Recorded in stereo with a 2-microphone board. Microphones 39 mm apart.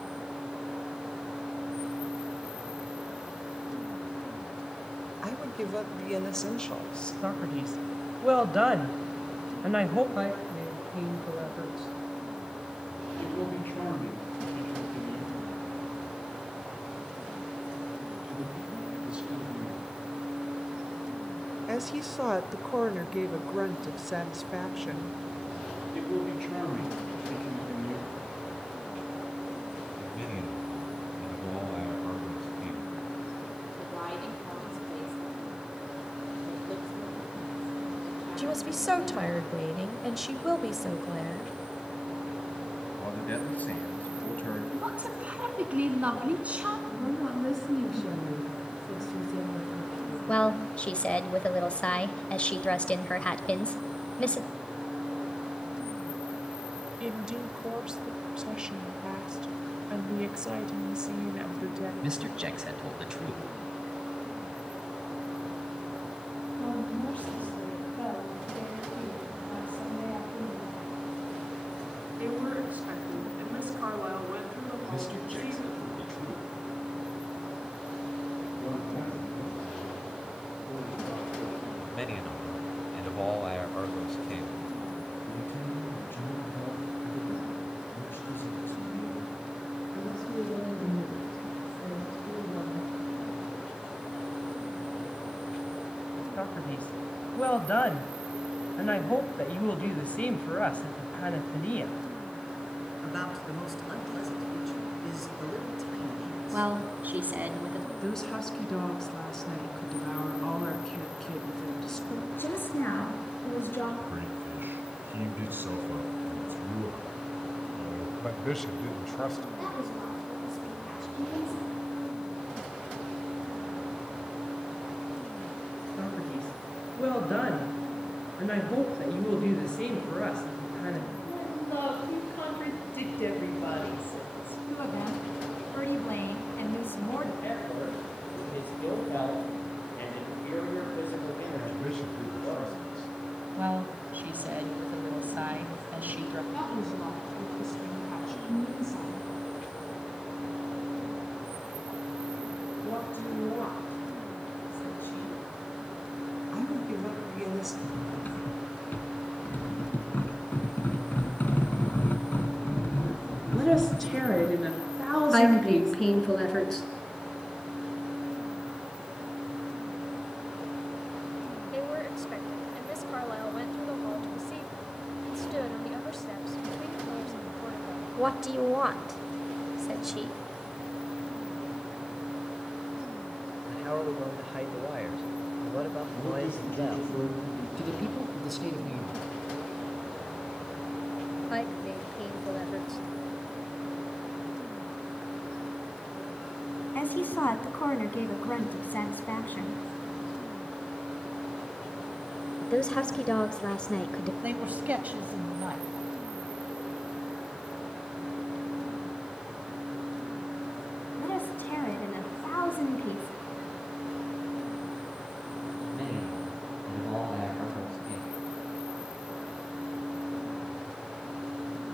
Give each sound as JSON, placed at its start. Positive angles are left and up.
{"t": 5.2, "sound": "a woman speaking", "side_deg": -15, "distance_m": 1.2}
{"t": 7.2, "sound": "a man speaking", "side_deg": -20, "distance_m": 1.2}
{"t": 10.2, "sound": "a woman speaking", "side_deg": -20, "distance_m": 1.4}
{"t": 13.2, "sound": "a man speaking", "side_deg": 65, "distance_m": 8.5}
{"t": 18.3, "sound": "a man speaking", "side_deg": -20, "distance_m": 4.5}
{"t": 21.7, "sound": "a woman speaking", "side_deg": -10, "distance_m": 0.9}
{"t": 25.9, "sound": "a man speaking", "side_deg": 15, "distance_m": 6.0}
{"t": 30.0, "sound": "a man speaking", "side_deg": 5, "distance_m": 2.0}
{"t": 33.8, "sound": "a woman speaking", "side_deg": 5, "distance_m": 8.0}
{"t": 38.4, "sound": "a woman speaking", "side_deg": -10, "distance_m": 1.2}
{"t": 43.0, "sound": "a man speaking", "side_deg": 50, "distance_m": 2.0}
{"t": 44.7, "sound": "a woman speaking", "side_deg": -35, "distance_m": 3.0}
{"t": 46.9, "sound": "a woman speaking", "side_deg": 0, "distance_m": 4.5}
{"t": 50.3, "sound": "a woman speaking", "side_deg": 35, "distance_m": 1.3}
{"t": 57.0, "sound": "a woman speaking", "side_deg": -25, "distance_m": 1.4}
{"t": 62.0, "sound": "a man speaking", "side_deg": -25, "distance_m": 2.0}
{"t": 66.6, "sound": "a woman speaking", "side_deg": 35, "distance_m": 9.5}
{"t": 72.2, "sound": "a woman speaking", "side_deg": -40, "distance_m": 3.5}
{"t": 74.9, "sound": "a man speaking", "side_deg": 5, "distance_m": 3.0}
{"t": 78.6, "sound": "a man speaking", "side_deg": 75, "distance_m": 9.0}
{"t": 81.8, "sound": "a man speaking", "side_deg": 10, "distance_m": 1.3}
{"t": 85.2, "sound": "a man speaking", "side_deg": 75, "distance_m": 6.0}
{"t": 89.9, "sound": "a woman speaking", "side_deg": 30, "distance_m": 5.0}
{"t": 96.4, "sound": "a man speaking", "side_deg": 35, "distance_m": 1.8}
{"t": 103.0, "sound": "a man speaking", "side_deg": 0, "distance_m": 4.0}
{"t": 106.5, "sound": "a woman speaking", "side_deg": -55, "distance_m": 2.5}
{"t": 107.9, "sound": "a woman speaking", "side_deg": 15, "distance_m": 3.5}
{"t": 112.1, "sound": "a woman speaking", "side_deg": 75, "distance_m": 5.0}
{"t": 114.0, "sound": "a man speaking", "side_deg": -70, "distance_m": 2.5}
{"t": 118.2, "sound": "a man speaking", "side_deg": 5, "distance_m": 1.7}
{"t": 119.6, "sound": "a woman speaking", "side_deg": 10, "distance_m": 6.0}
{"t": 126.0, "sound": "a man speaking", "side_deg": 25, "distance_m": 5.5}
{"t": 131.2, "sound": "a woman speaking", "side_deg": 60, "distance_m": 5.5}
{"t": 134.7, "sound": "a woman speaking", "side_deg": 70, "distance_m": 2.5}
{"t": 137.4, "sound": "a man speaking", "side_deg": 65, "distance_m": 7.5}
{"t": 141.6, "sound": "a man speaking", "side_deg": 10, "distance_m": 2.0}
{"t": 143.6, "sound": "a woman speaking", "side_deg": -55, "distance_m": 2.5}
{"t": 146.5, "sound": "a woman speaking", "side_deg": 10, "distance_m": 3.5}
{"t": 152.8, "sound": "a woman speaking", "side_deg": 65, "distance_m": 5.0}
{"t": 156.5, "sound": "a woman speaking", "side_deg": -10, "distance_m": 3.0}
{"t": 157.8, "sound": "cutlery clinking", "side_deg": 60, "distance_m": 1.7}
{"t": 163.5, "sound": "a woman speaking", "side_deg": 10, "distance_m": 3.5}
{"t": 165.3, "sound": "a woman speaking", "side_deg": 5, "distance_m": 4.0}
{"t": 171.7, "sound": "a woman speaking", "side_deg": 5, "distance_m": 1.2}
{"t": 178.2, "sound": "a woman speaking", "side_deg": -10, "distance_m": 1.1}
{"t": 183.7, "sound": "a man speaking", "side_deg": -15, "distance_m": 1.4}
{"t": 186.1, "sound": "a man speaking", "side_deg": 80, "distance_m": 9.5}
{"t": 187.8, "sound": "a man speaking", "side_deg": 5, "distance_m": 3.0}
{"t": 191.5, "sound": "a woman speaking", "side_deg": 10, "distance_m": 1.0}
{"t": 196.9, "sound": "a woman speaking", "side_deg": 60, "distance_m": 2.5}
{"t": 202.6, "sound": "a woman speaking", "side_deg": 30, "distance_m": 0.9}
{"t": 204.4, "sound": "a man speaking", "side_deg": -45, "distance_m": 1.8}
{"t": 211.2, "sound": "a woman speaking", "side_deg": 55, "distance_m": 2.5}
{"t": 215.8, "sound": "a man speaking", "side_deg": 20, "distance_m": 4.5}